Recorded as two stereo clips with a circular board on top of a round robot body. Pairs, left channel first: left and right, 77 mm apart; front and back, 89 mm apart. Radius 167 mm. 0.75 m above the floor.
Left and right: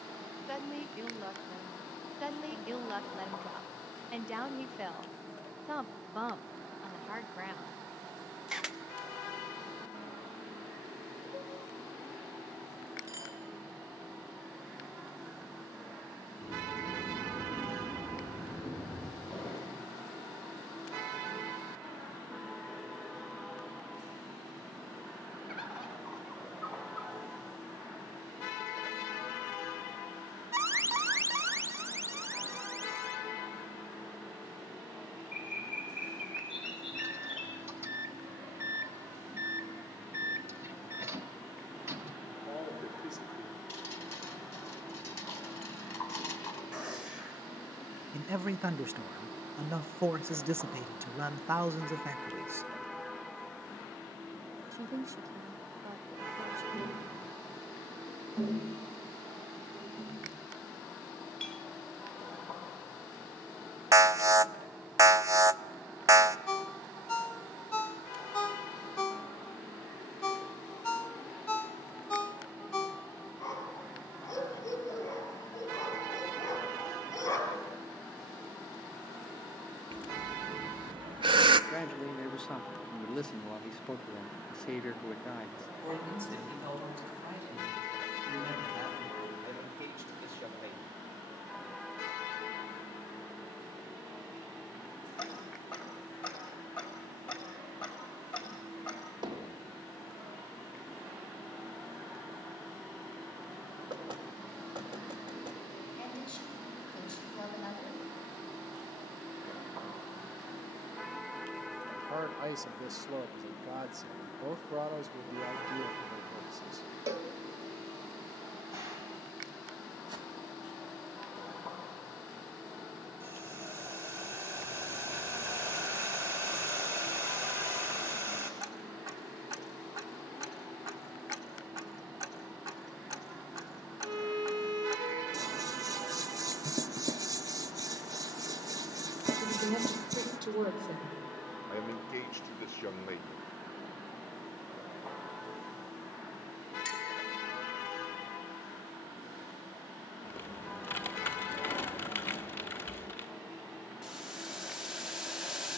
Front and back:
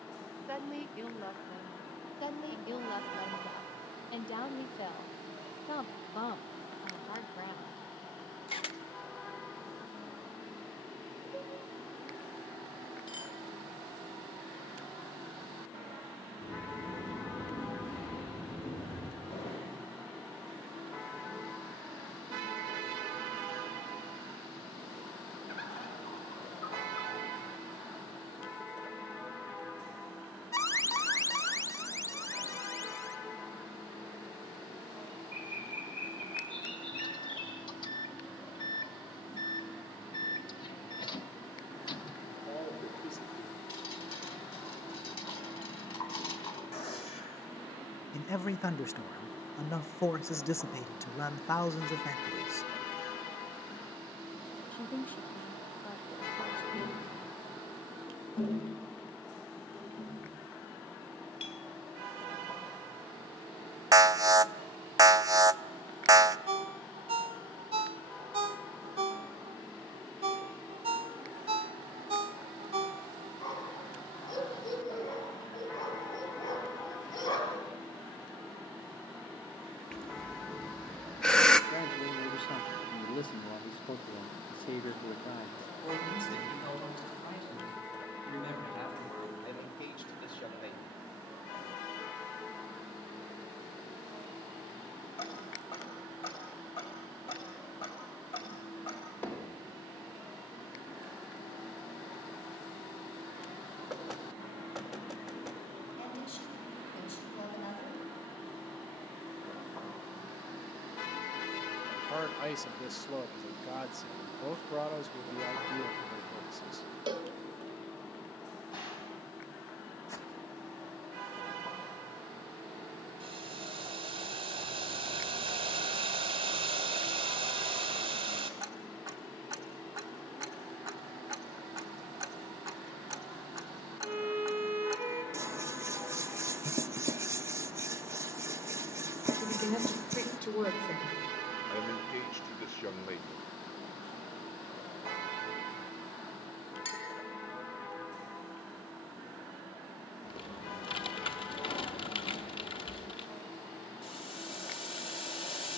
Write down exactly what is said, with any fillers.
Suddenly ill luck then. Suddenly ill luck let him go, and down he fell, thump, bump, on the hard ground. In every thunderstorm, enough force is dissipated to run thousands of factories. She thinks she can, but of course nobody can. Gradually they were softened, and would listen while he spoke to them, the Savior who had died. For an instant he felt almost frightened. He remembered afterward having engaged this young lady. And did she? Could she love another? The hard ice of this slope is a godsend, and both grottos will be ideal for their purposes. She began to creep towards him. I am engaged to this young lady.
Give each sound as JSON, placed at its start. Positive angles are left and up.
{"t": 0.5, "sound": "a woman speaking", "azimuth_deg": 170, "distance_m": 1.0}
{"t": 2.2, "sound": "a woman speaking", "azimuth_deg": -10, "distance_m": 0.6}
{"t": 8.5, "sound": "a camera shutter", "azimuth_deg": -5, "distance_m": 1.2}
{"t": 11.3, "sound": "dishes clattering", "azimuth_deg": -60, "distance_m": 2.0}
{"t": 13.1, "sound": "a clink", "azimuth_deg": -35, "distance_m": 2.5}
{"t": 16.4, "sound": "a sliding door", "azimuth_deg": -5, "distance_m": 8.0}
{"t": 19.2, "sound": "a drawer", "azimuth_deg": 10, "distance_m": 8.5}
{"t": 25.5, "sound": "a bird", "azimuth_deg": -10, "distance_m": 3.5}
{"t": 30.5, "sound": "an alarm", "azimuth_deg": -45, "distance_m": 1.2}
{"t": 35.3, "sound": "a bird", "azimuth_deg": 0, "distance_m": 6.0}
{"t": 36.8, "sound": "a microwave", "azimuth_deg": -35, "distance_m": 1.4}
{"t": 42.2, "sound": "a man speaking", "azimuth_deg": -5, "distance_m": 2.5}
{"t": 43.7, "sound": "dripping", "azimuth_deg": 30, "distance_m": 2.5}
{"t": 46.7, "sound": "a gunshot", "azimuth_deg": -10, "distance_m": 2.5}
{"t": 48.1, "sound": "a man speaking", "azimuth_deg": -45, "distance_m": 0.5}
{"t": 54.7, "sound": "a woman speaking", "azimuth_deg": -65, "distance_m": 0.6}
{"t": 56.7, "sound": "tapping", "azimuth_deg": -30, "distance_m": 7.5}
{"t": 61.4, "sound": "a clink", "azimuth_deg": 10, "distance_m": 0.9}
{"t": 63.9, "sound": "an alarm", "azimuth_deg": -135, "distance_m": 0.5}
{"t": 66.5, "sound": "a ringtone", "azimuth_deg": 170, "distance_m": 0.7}
{"t": 73.4, "sound": "a dog barking", "azimuth_deg": 40, "distance_m": 3.5}
{"t": 79.9, "sound": "breathing", "azimuth_deg": -85, "distance_m": 0.6}
{"t": 81.7, "sound": "a man speaking", "azimuth_deg": 10, "distance_m": 1.0}
{"t": 85.8, "sound": "a man speaking", "azimuth_deg": -30, "distance_m": 7.0}
{"t": 89.4, "sound": "a man speaking", "azimuth_deg": -35, "distance_m": 3.0}
{"t": 95.2, "sound": "ticking", "azimuth_deg": 15, "distance_m": 5.5}
{"t": 99.2, "sound": "hammering", "azimuth_deg": -70, "distance_m": 2.0}
{"t": 103.9, "sound": "knocking", "azimuth_deg": -95, "distance_m": 2.5}
{"t": 106.0, "sound": "a woman speaking", "azimuth_deg": 15, "distance_m": 5.5}
{"t": 111.9, "sound": "a man speaking", "azimuth_deg": -90, "distance_m": 0.9}
{"t": 117.1, "sound": "a cowbell", "azimuth_deg": -140, "distance_m": 0.8}
{"t": 118.7, "sound": "a gunshot", "azimuth_deg": -40, "distance_m": 5.5}
{"t": 120.1, "sound": "a whoosh", "azimuth_deg": -60, "distance_m": 2.0}
{"t": 123.2, "sound": "boiling", "azimuth_deg": -150, "distance_m": 1.0}
{"t": 128.6, "sound": "ticking", "azimuth_deg": -130, "distance_m": 1.7}
{"t": 134.0, "sound": "a violin", "azimuth_deg": -115, "distance_m": 2.0}
{"t": 135.3, "sound": "scissors", "azimuth_deg": -120, "distance_m": 0.6}
{"t": 139.4, "sound": "a woman speaking", "azimuth_deg": -75, "distance_m": 2.5}
{"t": 141.7, "sound": "a man speaking", "azimuth_deg": 50, "distance_m": 0.9}
{"t": 146.8, "sound": "a clink", "azimuth_deg": 10, "distance_m": 4.5}
{"t": 150.2, "sound": "typing on a keyboard", "azimuth_deg": 30, "distance_m": 0.7}
{"t": 154.0, "sound": "boiling", "azimuth_deg": -5, "distance_m": 2.0}